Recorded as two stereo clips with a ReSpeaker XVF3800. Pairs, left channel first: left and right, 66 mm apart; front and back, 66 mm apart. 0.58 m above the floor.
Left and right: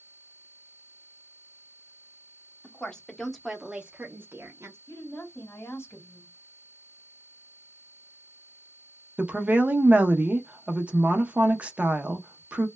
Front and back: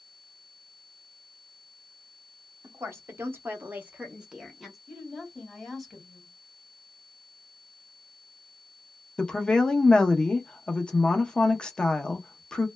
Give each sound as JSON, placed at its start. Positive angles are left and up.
{"t": 2.6, "sound": "a woman speaking", "azimuth_deg": 155, "distance_m": 1.0}
{"t": 4.9, "sound": "a woman speaking", "azimuth_deg": 90, "distance_m": 1.5}
{"t": 9.2, "sound": "a woman speaking", "azimuth_deg": -55, "distance_m": 0.6}